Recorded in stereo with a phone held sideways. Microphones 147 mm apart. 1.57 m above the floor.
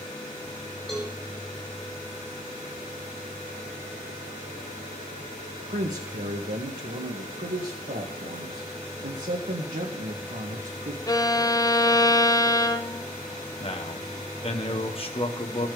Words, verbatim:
Prince carried them to one of the prettiest platforms and set them gently upon its cushion. Now, an arrow struck above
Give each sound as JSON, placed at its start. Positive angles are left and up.
{"t": 0.9, "sound": "a cowbell", "side_deg": 0, "distance_m": 4.0}
{"t": 5.7, "sound": "a man speaking", "side_deg": -75, "distance_m": 1.8}
{"t": 11.1, "sound": "a violin", "side_deg": 25, "distance_m": 0.6}
{"t": 13.6, "sound": "a man speaking", "side_deg": 40, "distance_m": 1.4}